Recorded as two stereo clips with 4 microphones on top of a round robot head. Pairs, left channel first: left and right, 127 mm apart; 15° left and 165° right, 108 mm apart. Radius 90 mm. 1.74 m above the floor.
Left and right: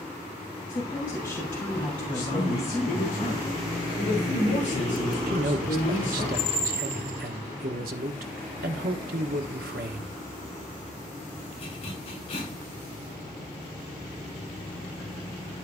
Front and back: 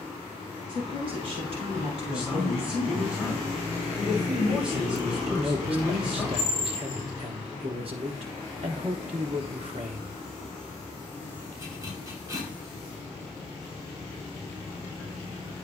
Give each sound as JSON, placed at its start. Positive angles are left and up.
{"t": 0.7, "sound": "a woman speaking", "azimuth_deg": 155, "distance_m": 2.5}
{"t": 2.1, "sound": "a man speaking", "azimuth_deg": 110, "distance_m": 4.0}
{"t": 5.3, "sound": "a man speaking", "azimuth_deg": -115, "distance_m": 0.8}
{"t": 11.6, "sound": "a zipper", "azimuth_deg": 135, "distance_m": 5.5}